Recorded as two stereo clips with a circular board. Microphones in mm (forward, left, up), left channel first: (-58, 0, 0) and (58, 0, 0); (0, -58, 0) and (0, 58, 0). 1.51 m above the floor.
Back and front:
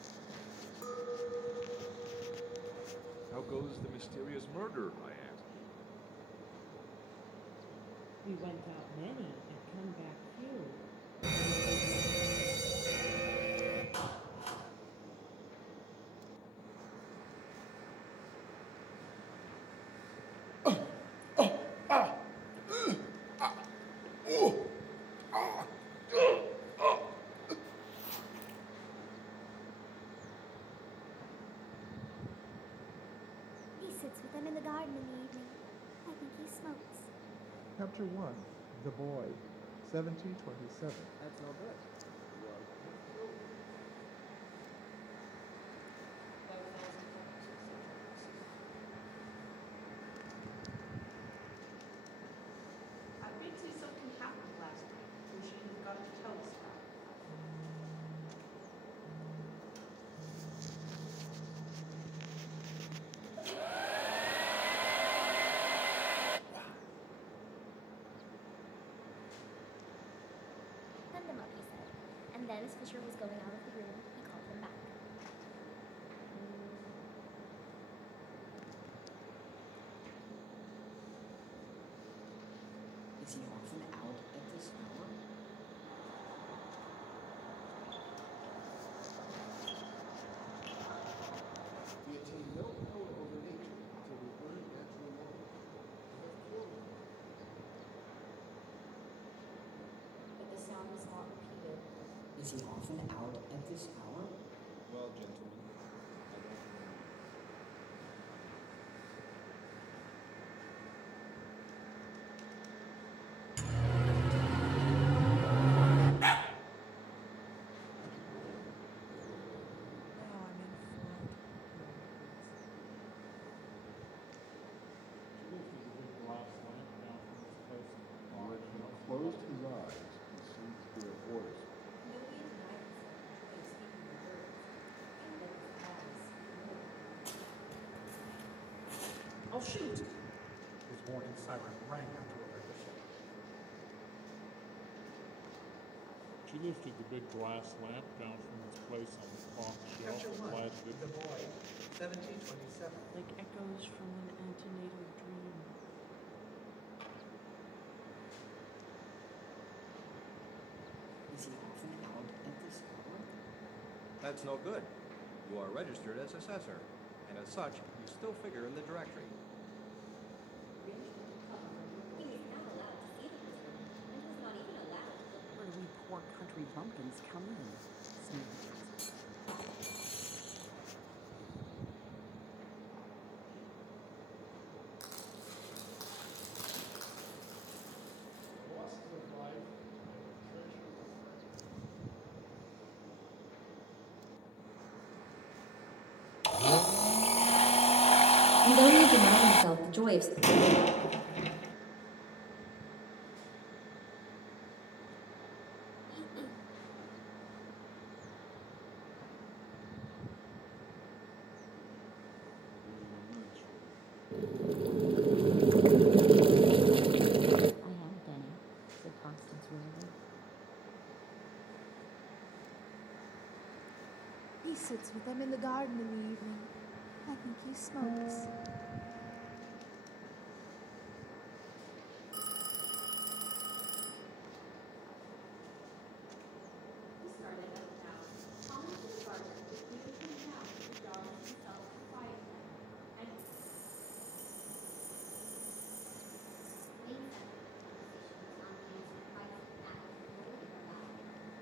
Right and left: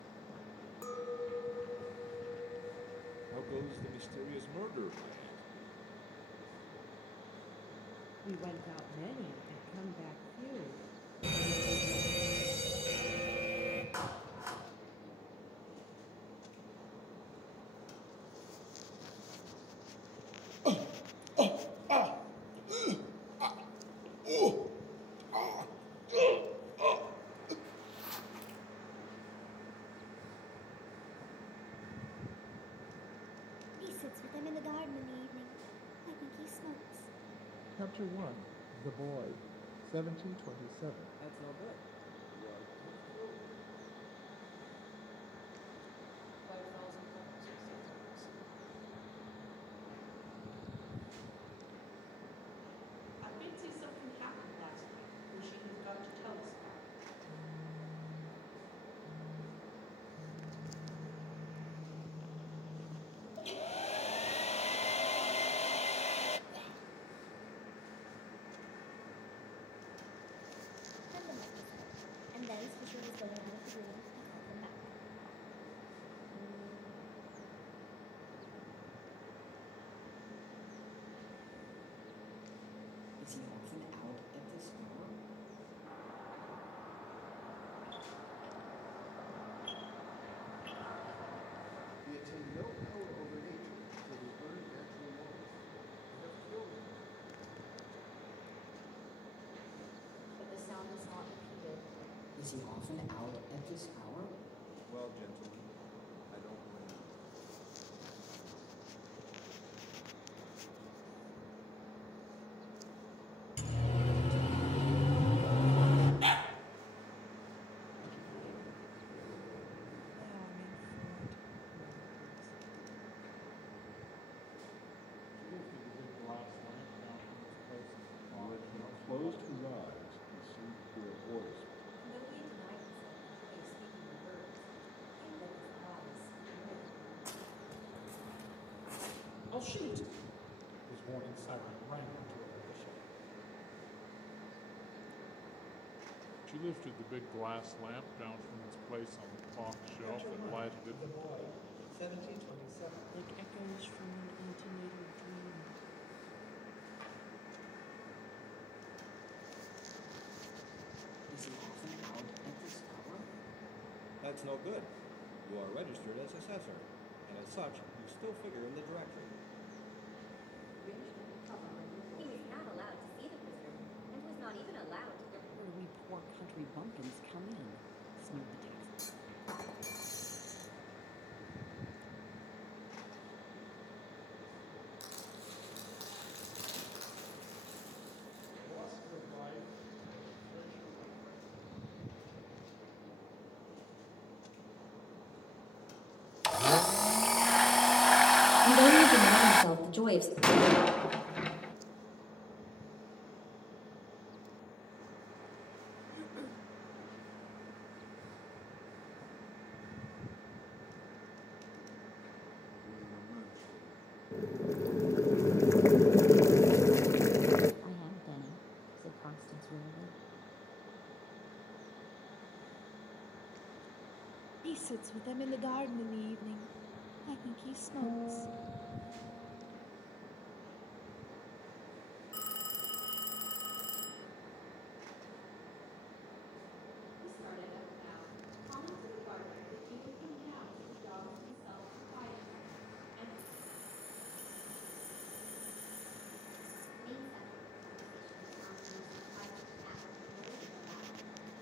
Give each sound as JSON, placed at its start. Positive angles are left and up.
{"t": 0.8, "sound": "a clink", "azimuth_deg": -140, "distance_m": 0.6}
{"t": 3.3, "sound": "a man speaking", "azimuth_deg": 100, "distance_m": 1.1}
{"t": 8.2, "sound": "a woman speaking", "azimuth_deg": -20, "distance_m": 1.6}
{"t": 11.2, "sound": "a fire alarm", "azimuth_deg": 55, "distance_m": 2.5}
{"t": 13.9, "sound": "a clap", "azimuth_deg": 155, "distance_m": 4.0}
{"t": 20.6, "sound": "a shout", "azimuth_deg": 75, "distance_m": 1.4}
{"t": 27.6, "sound": "a zipper", "azimuth_deg": 175, "distance_m": 3.0}
{"t": 33.8, "sound": "a woman speaking", "azimuth_deg": 75, "distance_m": 1.1}
{"t": 37.8, "sound": "a woman speaking", "azimuth_deg": 55, "distance_m": 0.7}
{"t": 41.2, "sound": "a man speaking", "azimuth_deg": -125, "distance_m": 0.9}
{"t": 42.8, "sound": "a man speaking", "azimuth_deg": -110, "distance_m": 3.5}
{"t": 46.5, "sound": "a man speaking", "azimuth_deg": -150, "distance_m": 3.5}
{"t": 53.2, "sound": "a woman speaking", "azimuth_deg": 120, "distance_m": 6.0}
{"t": 57.1, "sound": "a phone buzzing", "azimuth_deg": 75, "distance_m": 8.5}
{"t": 63.4, "sound": "a hair dryer", "azimuth_deg": -75, "distance_m": 0.7}
{"t": 66.5, "sound": "whispering", "azimuth_deg": 110, "distance_m": 0.9}
{"t": 71.1, "sound": "a woman speaking", "azimuth_deg": 90, "distance_m": 2.0}
{"t": 76.3, "sound": "a guitar", "azimuth_deg": 150, "distance_m": 4.5}
{"t": 83.2, "sound": "a man speaking", "azimuth_deg": 85, "distance_m": 3.5}
{"t": 85.9, "sound": "a doorbell", "azimuth_deg": 15, "distance_m": 5.0}
{"t": 92.0, "sound": "a man speaking", "azimuth_deg": -165, "distance_m": 4.5}
{"t": 96.1, "sound": "a man speaking", "azimuth_deg": -165, "distance_m": 4.5}
{"t": 100.4, "sound": "a woman speaking", "azimuth_deg": -10, "distance_m": 7.0}
{"t": 102.4, "sound": "a man speaking", "azimuth_deg": -40, "distance_m": 4.0}
{"t": 104.9, "sound": "a man speaking", "azimuth_deg": -20, "distance_m": 2.5}
{"t": 113.6, "sound": "a siren", "azimuth_deg": -85, "distance_m": 6.5}
{"t": 116.2, "sound": "a dog barking", "azimuth_deg": 115, "distance_m": 2.5}
{"t": 118.0, "sound": "a sliding door", "azimuth_deg": -70, "distance_m": 6.5}
{"t": 120.1, "sound": "a woman speaking", "azimuth_deg": 110, "distance_m": 1.0}
{"t": 125.4, "sound": "a man speaking", "azimuth_deg": -145, "distance_m": 3.0}
{"t": 128.3, "sound": "a man speaking", "azimuth_deg": -125, "distance_m": 2.5}
{"t": 132.0, "sound": "a woman speaking", "azimuth_deg": 20, "distance_m": 9.5}
{"t": 137.2, "sound": "footsteps", "azimuth_deg": 155, "distance_m": 4.0}
{"t": 139.5, "sound": "a man speaking", "azimuth_deg": -70, "distance_m": 6.5}
{"t": 146.5, "sound": "a man speaking", "azimuth_deg": 5, "distance_m": 1.1}
{"t": 150.0, "sound": "a woman speaking", "azimuth_deg": -95, "distance_m": 5.5}
{"t": 153.1, "sound": "a woman speaking", "azimuth_deg": -80, "distance_m": 1.2}
{"t": 157.0, "sound": "a drawer", "azimuth_deg": 140, "distance_m": 8.0}
{"t": 161.3, "sound": "a man speaking", "azimuth_deg": -5, "distance_m": 3.0}
{"t": 164.2, "sound": "a man speaking", "azimuth_deg": 85, "distance_m": 1.5}
{"t": 170.8, "sound": "a woman speaking", "azimuth_deg": 5, "distance_m": 5.5}
{"t": 172.2, "sound": "a woman speaking", "azimuth_deg": 175, "distance_m": 7.5}
{"t": 175.5, "sound": "a woman speaking", "azimuth_deg": 70, "distance_m": 0.8}
{"t": 179.0, "sound": "a clunk", "azimuth_deg": -150, "distance_m": 1.0}
{"t": 185.0, "sound": "crushing", "azimuth_deg": 120, "distance_m": 5.5}
{"t": 188.6, "sound": "a man speaking", "azimuth_deg": 40, "distance_m": 8.0}
{"t": 196.4, "sound": "a blender", "azimuth_deg": 180, "distance_m": 0.5}
{"t": 198.6, "sound": "a woman speaking", "azimuth_deg": -45, "distance_m": 3.0}
{"t": 200.4, "sound": "a door slam", "azimuth_deg": -175, "distance_m": 1.0}
{"t": 206.1, "sound": "throat clearing", "azimuth_deg": 155, "distance_m": 0.7}
{"t": 212.8, "sound": "a man speaking", "azimuth_deg": 25, "distance_m": 2.5}
{"t": 214.3, "sound": "boiling", "azimuth_deg": -30, "distance_m": 0.5}
{"t": 217.8, "sound": "a woman speaking", "azimuth_deg": -135, "distance_m": 0.7}
{"t": 224.6, "sound": "a woman speaking", "azimuth_deg": -115, "distance_m": 0.8}
{"t": 228.0, "sound": "a guitar", "azimuth_deg": -120, "distance_m": 3.0}
{"t": 232.3, "sound": "a phone ringing", "azimuth_deg": -40, "distance_m": 0.8}
{"t": 237.2, "sound": "a woman speaking", "azimuth_deg": 60, "distance_m": 6.0}
{"t": 243.4, "sound": "keys jangling", "azimuth_deg": 115, "distance_m": 2.0}
{"t": 247.0, "sound": "a woman speaking", "azimuth_deg": 125, "distance_m": 9.0}